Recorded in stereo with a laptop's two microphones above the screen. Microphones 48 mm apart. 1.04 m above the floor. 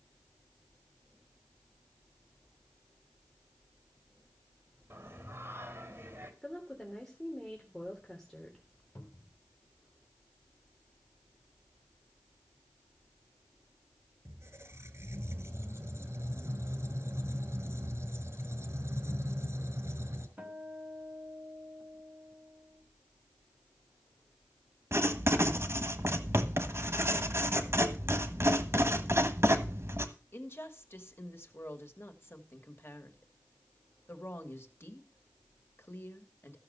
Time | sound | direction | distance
4.9 | singing | 55° right (ahead or behind) | 3 m
6.4 | a woman speaking | 10° left (ahead or behind) | 3.5 m
8.9 | a cupboard door | 50° left (ahead or behind) | 4 m
14.2 | a squeak | 70° right (ahead or behind) | 2 m
20.4 | a guitar | 30° right (ahead or behind) | 5 m
24.9 | writing | 65° right (ahead or behind) | 1.6 m
30.3 | a woman speaking | 55° left (ahead or behind) | 1.6 m